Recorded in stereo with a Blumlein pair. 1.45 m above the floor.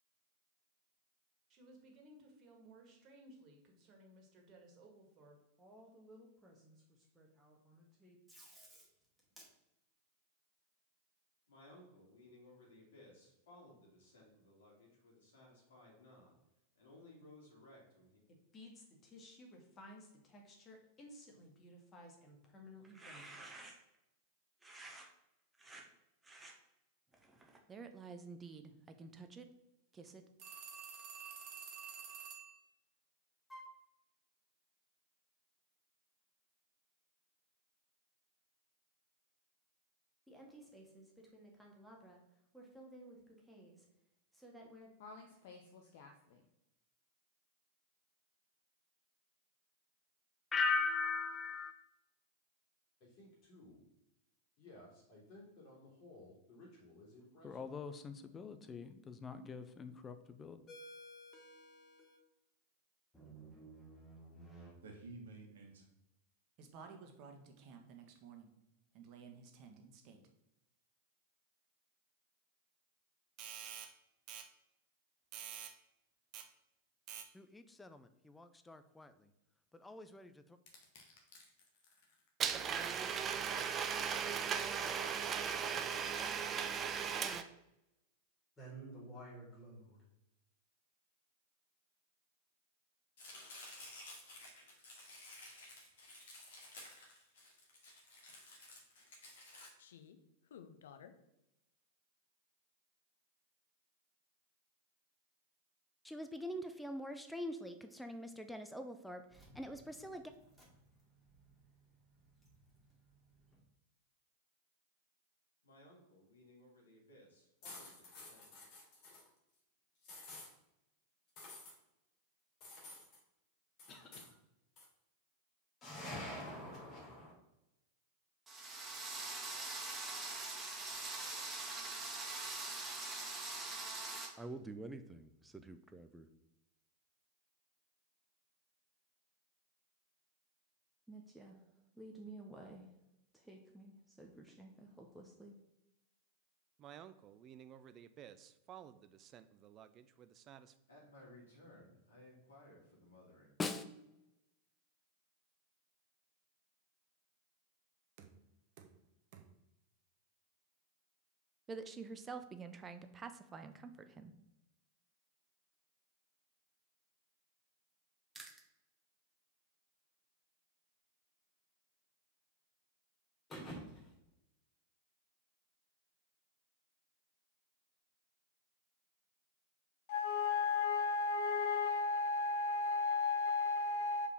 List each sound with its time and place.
1.5 s a woman speaking: 35° right, 2 m
5.6 s a woman speaking: 5° right, 1.5 m
8.3 s tape being pulled: straight ahead, 2.5 m
11.5 s a man speaking: 60° left, 3.5 m
18.3 s a woman speaking: 25° left, 2 m
22.8 s tearing paper: 10° right, 1.3 m
27.7 s a woman speaking: 20° right, 0.9 m
30.4 s a phone ringing: 35° right, 1.6 m
33.5 s a flute: 10° left, 0.8 m
40.3 s a woman speaking: straight ahead, 1.9 m
45.0 s a woman speaking: 50° left, 0.8 m
50.5 s a bell: 20° left, 0.6 m
53.0 s a man speaking: 40° left, 3 m
57.4 s a man speaking: 20° left, 0.7 m
60.7 s a ringtone: 30° left, 1.2 m
63.1 s a squeak: 5° left, 2.5 m
64.8 s a man speaking: 65° right, 1.7 m
66.6 s a man speaking: 40° right, 1.5 m
73.4 s a doorbell: 40° right, 0.8 m
77.3 s a man speaking: 10° left, 0.6 m
80.7 s crushing: 50° left, 1.6 m
82.4 s a blender: 25° right, 0.6 m
88.6 s a man speaking: 20° left, 3.5 m
93.2 s chopping: 55° left, 2.5 m
99.8 s a woman speaking: 60° left, 0.8 m
106.0 s a woman speaking: 5° left, 0.5 m
109.3 s keys jangling: 5° left, 2.5 m
115.6 s a man speaking: 70° left, 2.5 m
117.6 s cutlery clinking: 40° left, 2.5 m
123.9 s a cough: 30° left, 1.7 m
125.8 s a whoosh: 25° left, 2.5 m
128.5 s a drill: 10° right, 2.0 m
134.4 s a man speaking: 5° right, 0.7 m
141.1 s a woman speaking: straight ahead, 0.9 m
146.8 s a man speaking: 30° right, 0.5 m
150.9 s a man speaking: 70° left, 3 m
153.6 s a snare drum: 15° left, 0.6 m
158.2 s knocking: 50° right, 1.0 m
161.7 s a woman speaking: 20° right, 0.8 m
168.3 s chewing: 10° right, 1.2 m
173.5 s a thud: 20° left, 2.5 m
180.1 s a flute: 50° left, 0.6 m